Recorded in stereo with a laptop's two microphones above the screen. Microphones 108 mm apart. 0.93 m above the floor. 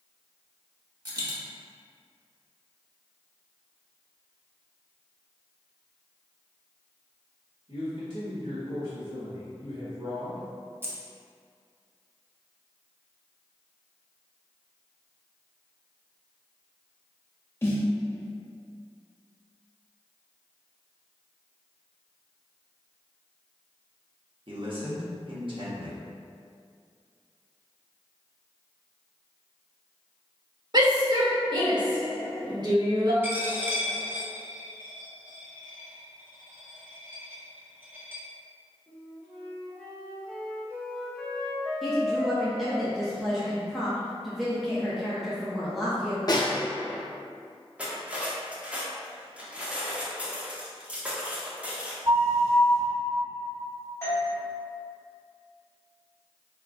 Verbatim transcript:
You have continued your course of villainy. You have robbed, He listened intently. Mister Penis, do you love... Katie drew up in evident displeasure and prompt to vindicate her character for more lofty...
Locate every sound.
1.1 s a dropped coin: 40° right (ahead or behind), 1.0 m
7.7 s a man speaking: 55° right (ahead or behind), 1.3 m
10.8 s keys jangling: 20° right (ahead or behind), 0.6 m
17.6 s a snare drum: 25° left (ahead or behind), 0.6 m
24.5 s a man speaking: 55° right (ahead or behind), 1.0 m
30.7 s a shout: 40° right (ahead or behind), 1.2 m
33.2 s a dropped coin: 20° right (ahead or behind), 1.0 m
38.9 s a flute: 15° left (ahead or behind), 1.2 m
41.8 s a woman speaking: centre (ahead or behind), 0.6 m
46.3 s a snare drum: 40° left (ahead or behind), 0.5 m
47.8 s cutlery clinking: 10° right (ahead or behind), 0.8 m
52.0 s a flute: 25° right (ahead or behind), 1.5 m
54.0 s a doorbell: 25° left (ahead or behind), 1.6 m